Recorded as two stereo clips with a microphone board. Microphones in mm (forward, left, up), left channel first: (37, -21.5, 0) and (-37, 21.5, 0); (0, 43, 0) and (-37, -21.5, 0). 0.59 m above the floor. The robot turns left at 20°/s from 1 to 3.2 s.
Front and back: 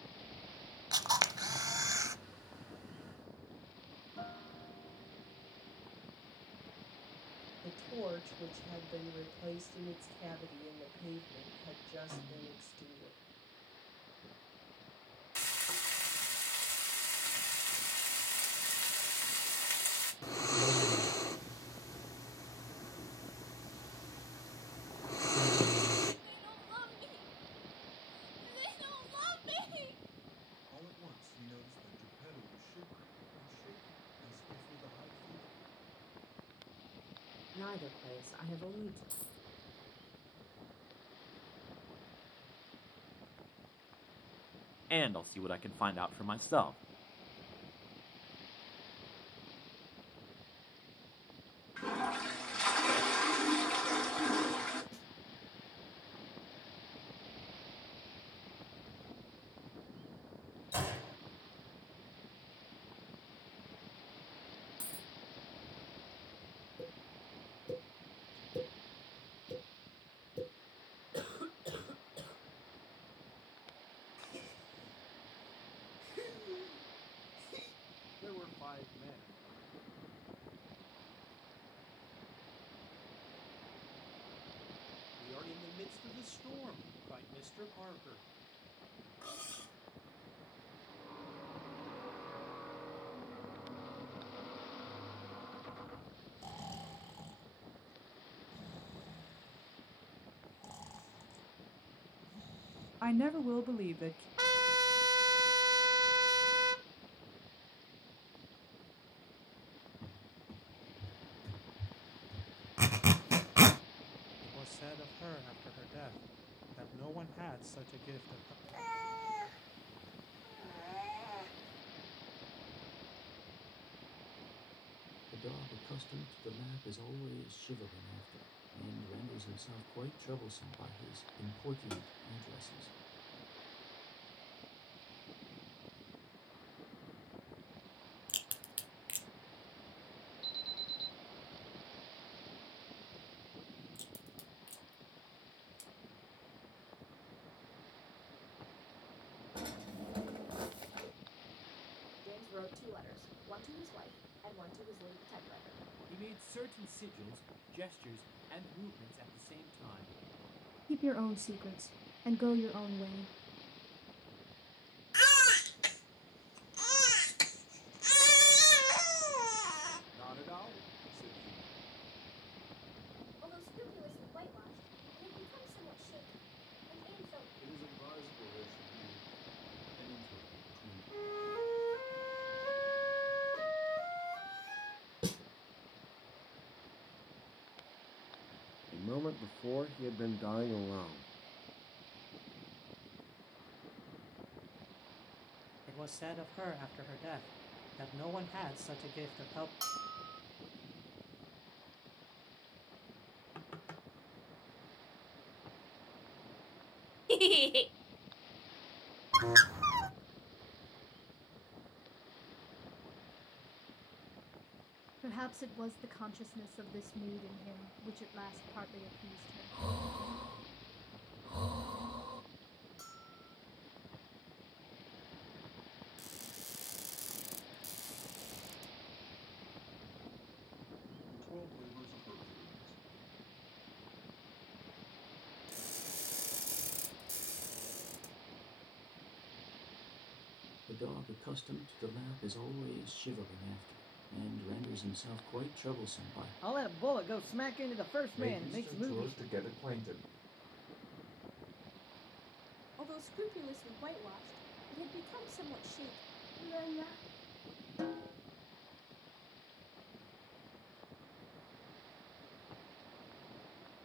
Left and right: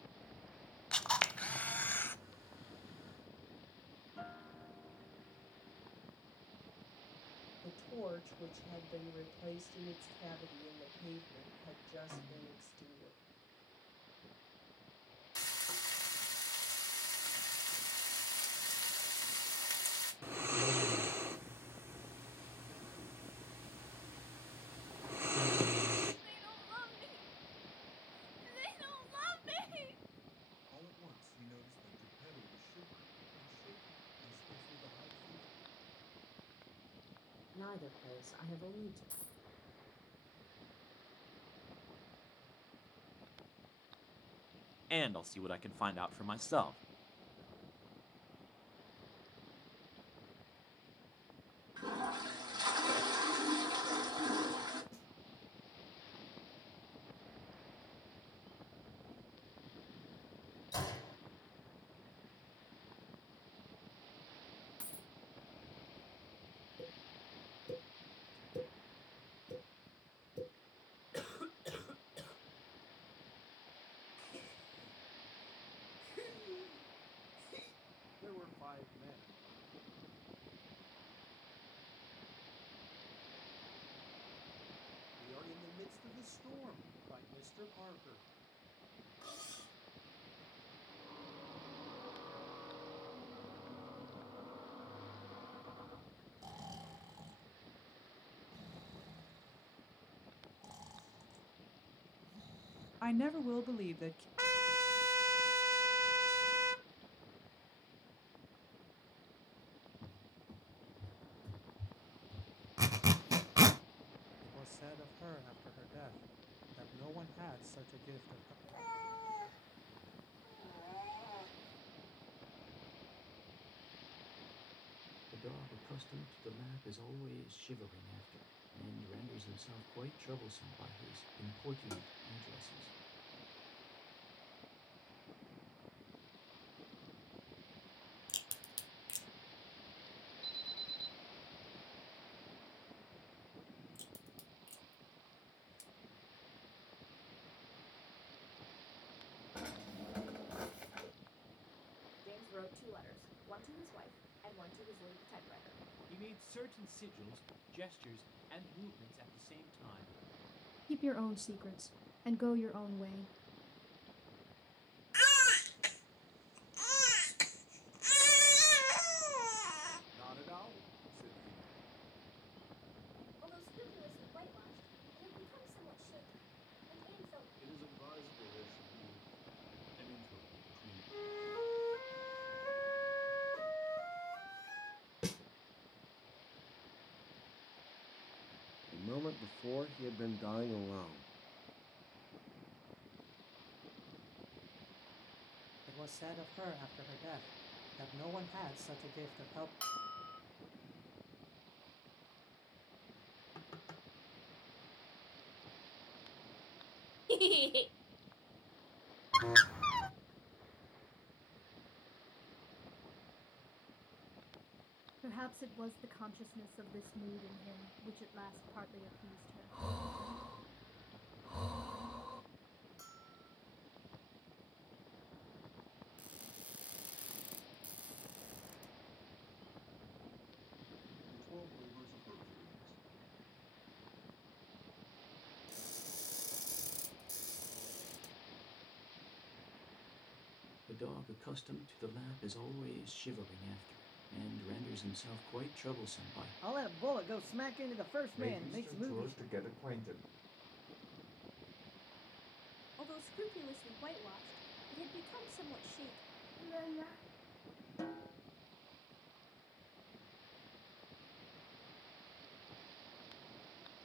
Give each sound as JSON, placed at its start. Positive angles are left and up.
{"t": 0.9, "sound": "a camera shutter", "azimuth_deg": 135, "distance_m": 0.5}
{"t": 4.2, "sound": "a guitar", "azimuth_deg": -30, "distance_m": 1.6}
{"t": 7.6, "sound": "a woman speaking", "azimuth_deg": 95, "distance_m": 3.0}
{"t": 12.1, "sound": "a snare drum", "azimuth_deg": 180, "distance_m": 3.0}
{"t": 15.3, "sound": "frying", "azimuth_deg": 30, "distance_m": 2.5}
{"t": 20.2, "sound": "snoring", "azimuth_deg": -70, "distance_m": 1.0}
{"t": 26.2, "sound": "crying", "azimuth_deg": 170, "distance_m": 0.6}
{"t": 30.7, "sound": "a man speaking", "azimuth_deg": -165, "distance_m": 3.0}
{"t": 37.5, "sound": "a woman speaking", "azimuth_deg": 35, "distance_m": 1.5}
{"t": 39.1, "sound": "a dropped coin", "azimuth_deg": -10, "distance_m": 0.7}
{"t": 44.9, "sound": "a man speaking", "azimuth_deg": -5, "distance_m": 0.5}
{"t": 51.8, "sound": "a toilet flushing", "azimuth_deg": -110, "distance_m": 2.5}
{"t": 54.9, "sound": "a snare drum", "azimuth_deg": 65, "distance_m": 1.5}
{"t": 60.7, "sound": "a gunshot", "azimuth_deg": 90, "distance_m": 3.5}
{"t": 64.8, "sound": "a dropped coin", "azimuth_deg": 130, "distance_m": 1.8}
{"t": 66.8, "sound": "a pop", "azimuth_deg": -135, "distance_m": 3.0}
{"t": 71.1, "sound": "a cough", "azimuth_deg": 150, "distance_m": 2.0}
{"t": 74.2, "sound": "a gasp", "azimuth_deg": 110, "distance_m": 1.9}
{"t": 78.2, "sound": "a man speaking", "azimuth_deg": -80, "distance_m": 1.4}
{"t": 85.2, "sound": "a man speaking", "azimuth_deg": -130, "distance_m": 1.3}
{"t": 89.2, "sound": "cutlery clinking", "azimuth_deg": 35, "distance_m": 2.5}
{"t": 90.9, "sound": "a squeak", "azimuth_deg": -120, "distance_m": 2.5}
{"t": 96.4, "sound": "snoring", "azimuth_deg": -90, "distance_m": 1.4}
{"t": 103.0, "sound": "a woman speaking", "azimuth_deg": 140, "distance_m": 0.8}
{"t": 104.4, "sound": "a trumpet", "azimuth_deg": -170, "distance_m": 0.7}
{"t": 110.0, "sound": "a cupboard door", "azimuth_deg": -125, "distance_m": 2.5}
{"t": 112.8, "sound": "a zipper", "azimuth_deg": -155, "distance_m": 0.5}
{"t": 114.4, "sound": "a man speaking", "azimuth_deg": -115, "distance_m": 0.7}
{"t": 118.6, "sound": "a cat meowing", "azimuth_deg": 65, "distance_m": 1.5}
{"t": 125.3, "sound": "a man speaking", "azimuth_deg": -45, "distance_m": 1.6}
{"t": 131.9, "sound": "tapping", "azimuth_deg": 45, "distance_m": 1.8}
{"t": 138.3, "sound": "a crack", "azimuth_deg": 80, "distance_m": 1.3}
{"t": 140.4, "sound": "an alarm", "azimuth_deg": -120, "distance_m": 3.5}
{"t": 143.9, "sound": "a crack", "azimuth_deg": 20, "distance_m": 2.5}
{"t": 149.6, "sound": "a drawer", "azimuth_deg": 165, "distance_m": 2.5}
{"t": 152.2, "sound": "a woman speaking", "azimuth_deg": 115, "distance_m": 2.5}
{"t": 156.1, "sound": "a man speaking", "azimuth_deg": 120, "distance_m": 1.2}
{"t": 160.9, "sound": "a woman speaking", "azimuth_deg": 140, "distance_m": 0.6}
{"t": 165.1, "sound": "a baby crying", "azimuth_deg": 10, "distance_m": 1.1}
{"t": 170.1, "sound": "a man speaking", "azimuth_deg": -75, "distance_m": 1.7}
{"t": 173.4, "sound": "a woman speaking", "azimuth_deg": -160, "distance_m": 3.5}
{"t": 177.6, "sound": "a man speaking", "azimuth_deg": -15, "distance_m": 2.0}
{"t": 181.1, "sound": "a flute", "azimuth_deg": 15, "distance_m": 2.5}
{"t": 185.2, "sound": "a snare drum", "azimuth_deg": 155, "distance_m": 2.0}
{"t": 188.9, "sound": "a man speaking", "azimuth_deg": 0, "distance_m": 0.6}
{"t": 195.9, "sound": "a man speaking", "azimuth_deg": -130, "distance_m": 1.1}
{"t": 199.8, "sound": "a bell", "azimuth_deg": 125, "distance_m": 1.1}
{"t": 203.6, "sound": "knocking", "azimuth_deg": 35, "distance_m": 1.3}
{"t": 207.3, "sound": "a giggle", "azimuth_deg": -115, "distance_m": 0.9}
{"t": 209.3, "sound": "a bird", "azimuth_deg": 130, "distance_m": 0.5}
{"t": 215.2, "sound": "a woman speaking", "azimuth_deg": -140, "distance_m": 0.7}
{"t": 219.0, "sound": "breathing", "azimuth_deg": 160, "distance_m": 2.0}
{"t": 223.0, "sound": "a bell", "azimuth_deg": -160, "distance_m": 3.5}
{"t": 226.2, "sound": "crushing", "azimuth_deg": -125, "distance_m": 0.6}
{"t": 231.3, "sound": "a man speaking", "azimuth_deg": -155, "distance_m": 3.5}
{"t": 235.7, "sound": "crushing", "azimuth_deg": 90, "distance_m": 3.0}
{"t": 240.9, "sound": "a man speaking", "azimuth_deg": 140, "distance_m": 1.8}
{"t": 246.6, "sound": "a man speaking", "azimuth_deg": -90, "distance_m": 0.7}
{"t": 248.3, "sound": "a man speaking", "azimuth_deg": -165, "distance_m": 2.5}
{"t": 253.0, "sound": "a woman speaking", "azimuth_deg": 110, "distance_m": 1.0}
{"t": 256.6, "sound": "a child speaking", "azimuth_deg": -25, "distance_m": 0.7}
{"t": 258.0, "sound": "a snare drum", "azimuth_deg": 105, "distance_m": 1.9}